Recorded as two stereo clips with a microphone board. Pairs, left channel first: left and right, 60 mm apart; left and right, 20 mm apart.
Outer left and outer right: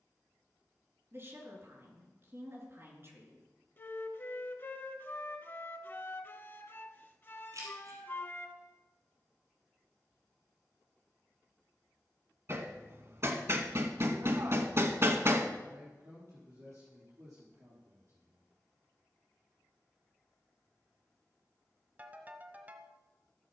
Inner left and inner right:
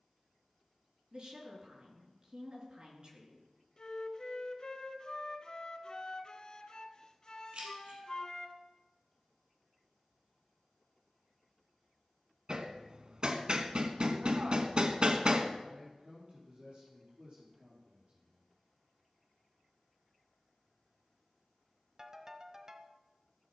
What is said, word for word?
The sugar pine, king of pine trees. I have come to possess an implicit confidence in you.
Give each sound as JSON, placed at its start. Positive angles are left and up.
{"t": 1.1, "sound": "a woman speaking", "side_deg": -40, "distance_m": 3.5}
{"t": 3.8, "sound": "a flute", "side_deg": 40, "distance_m": 1.2}
{"t": 7.5, "sound": "keys jangling", "side_deg": -55, "distance_m": 4.0}
{"t": 12.5, "sound": "hammering", "side_deg": -45, "distance_m": 1.0}
{"t": 15.6, "sound": "a man speaking", "side_deg": -55, "distance_m": 4.5}
{"t": 22.0, "sound": "a ringtone", "side_deg": -25, "distance_m": 1.2}